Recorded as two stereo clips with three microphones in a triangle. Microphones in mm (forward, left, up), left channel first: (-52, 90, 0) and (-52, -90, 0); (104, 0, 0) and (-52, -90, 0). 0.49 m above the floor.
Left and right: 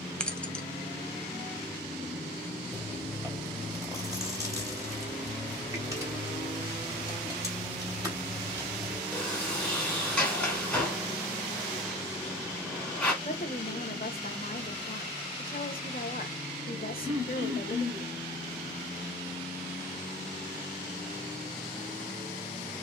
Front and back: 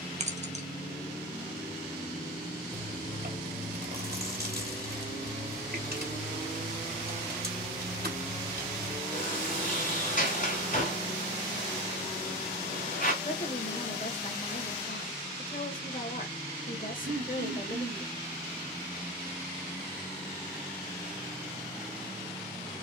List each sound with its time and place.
0.2 s keys jangling: 175° left, 0.7 m
2.7 s chewing: 160° right, 3 m
9.1 s a sliding door: 10° left, 2 m
13.2 s a woman speaking: 65° left, 1.5 m
17.0 s throat clearing: 170° right, 1.7 m